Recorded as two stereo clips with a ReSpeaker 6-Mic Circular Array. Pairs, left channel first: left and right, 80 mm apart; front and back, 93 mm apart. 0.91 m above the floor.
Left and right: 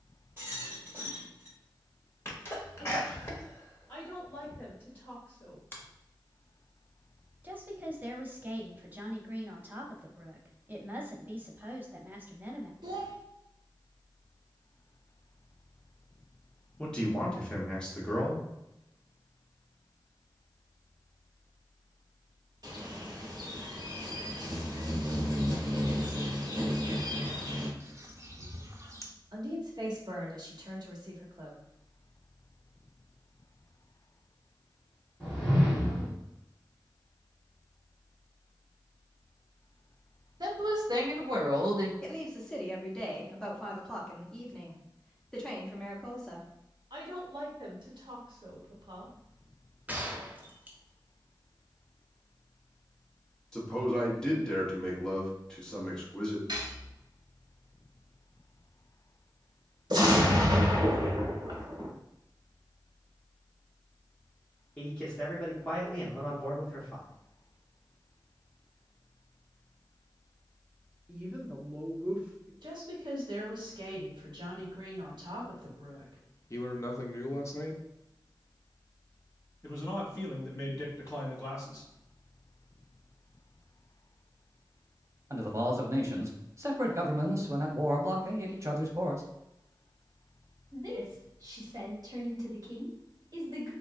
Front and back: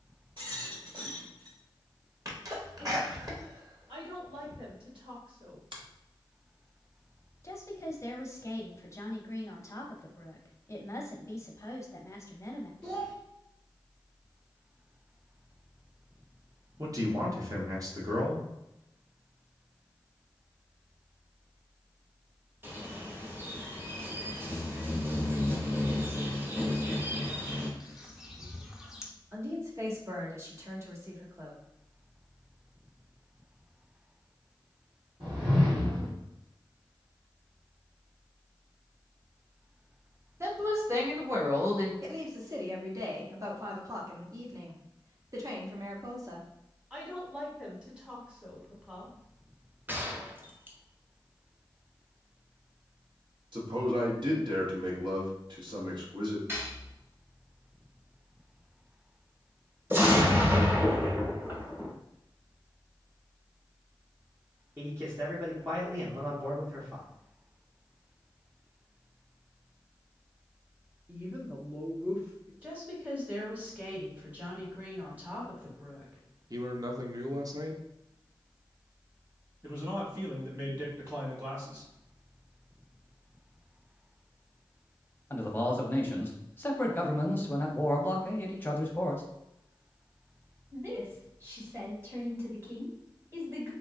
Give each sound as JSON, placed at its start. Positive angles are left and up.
{"t": 0.4, "sound": "a rattle", "azimuth_deg": -155, "distance_m": 1.6}
{"t": 2.2, "sound": "a sneeze", "azimuth_deg": 140, "distance_m": 1.1}
{"t": 3.9, "sound": "a woman speaking", "azimuth_deg": 155, "distance_m": 1.5}
{"t": 5.7, "sound": "a finger snap", "azimuth_deg": 155, "distance_m": 0.7}
{"t": 7.4, "sound": "a woman speaking", "azimuth_deg": -35, "distance_m": 0.7}
{"t": 12.8, "sound": "a child speaking", "azimuth_deg": -85, "distance_m": 1.0}
{"t": 16.8, "sound": "a man speaking", "azimuth_deg": 165, "distance_m": 1.0}
{"t": 22.6, "sound": "a bird", "azimuth_deg": -115, "distance_m": 1.1}
{"t": 27.8, "sound": "a bird", "azimuth_deg": -100, "distance_m": 0.5}
{"t": 29.3, "sound": "a woman speaking", "azimuth_deg": -120, "distance_m": 1.2}
{"t": 35.2, "sound": "a whoosh", "azimuth_deg": 170, "distance_m": 1.9}
{"t": 40.4, "sound": "a woman speaking", "azimuth_deg": -120, "distance_m": 1.0}
{"t": 42.0, "sound": "a woman speaking", "azimuth_deg": 165, "distance_m": 0.7}
{"t": 46.9, "sound": "a woman speaking", "azimuth_deg": -100, "distance_m": 1.4}
{"t": 49.9, "sound": "a gunshot", "azimuth_deg": -135, "distance_m": 0.5}
{"t": 53.5, "sound": "a man speaking", "azimuth_deg": 170, "distance_m": 1.1}
{"t": 56.5, "sound": "cutlery clinking", "azimuth_deg": -115, "distance_m": 1.2}
{"t": 59.9, "sound": "an explosion", "azimuth_deg": -115, "distance_m": 1.0}
{"t": 64.8, "sound": "a man speaking", "azimuth_deg": 155, "distance_m": 0.9}
{"t": 71.1, "sound": "a woman speaking", "azimuth_deg": -145, "distance_m": 0.7}
{"t": 72.6, "sound": "a woman speaking", "azimuth_deg": -105, "distance_m": 1.4}
{"t": 76.5, "sound": "a man speaking", "azimuth_deg": 135, "distance_m": 0.6}
{"t": 79.6, "sound": "a man speaking", "azimuth_deg": 135, "distance_m": 1.4}
{"t": 85.3, "sound": "a man speaking", "azimuth_deg": -60, "distance_m": 0.7}
{"t": 90.7, "sound": "a woman speaking", "azimuth_deg": -120, "distance_m": 1.6}